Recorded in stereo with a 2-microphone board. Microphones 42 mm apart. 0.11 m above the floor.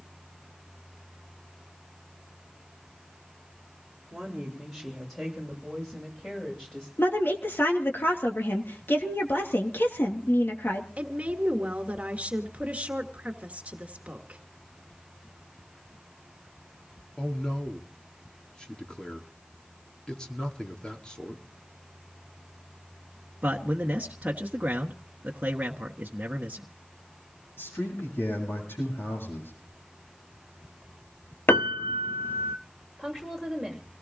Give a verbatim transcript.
One evening she had taken the boys in a carriage to... Mother, make the sign of the cross over him. Give him your blessing. Kiss him, Nina cried. It may be well that I should put a short preface to this book. Oh no, she declared. It's nothing of that sort. But when the nest touches the ground, the clay rampart is never missing. The street began by two houses. Punctual to the minute.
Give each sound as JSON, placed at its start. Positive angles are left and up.
{"t": 4.1, "sound": "a woman speaking", "side_deg": 0, "distance_m": 6.0}
{"t": 7.0, "sound": "a woman speaking", "side_deg": 60, "distance_m": 2.5}
{"t": 11.0, "sound": "a woman speaking", "side_deg": -35, "distance_m": 1.8}
{"t": 17.2, "sound": "a man speaking", "side_deg": 20, "distance_m": 2.0}
{"t": 23.4, "sound": "a man speaking", "side_deg": -30, "distance_m": 1.3}
{"t": 27.6, "sound": "a man speaking", "side_deg": 70, "distance_m": 7.0}
{"t": 31.5, "sound": "a piano", "side_deg": 60, "distance_m": 0.6}
{"t": 33.0, "sound": "a woman speaking", "side_deg": 5, "distance_m": 7.0}